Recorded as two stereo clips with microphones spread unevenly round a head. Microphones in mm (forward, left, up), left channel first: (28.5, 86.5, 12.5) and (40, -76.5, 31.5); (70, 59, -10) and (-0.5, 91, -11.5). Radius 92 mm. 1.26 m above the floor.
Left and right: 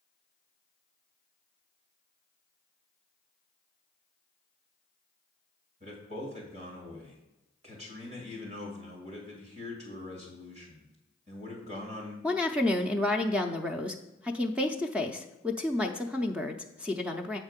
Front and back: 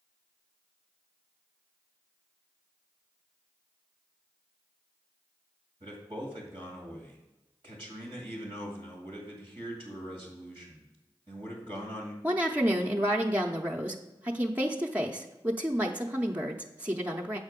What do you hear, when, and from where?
5.8 s a man speaking: 145° right, 2 m
12.2 s a woman speaking: 175° right, 0.5 m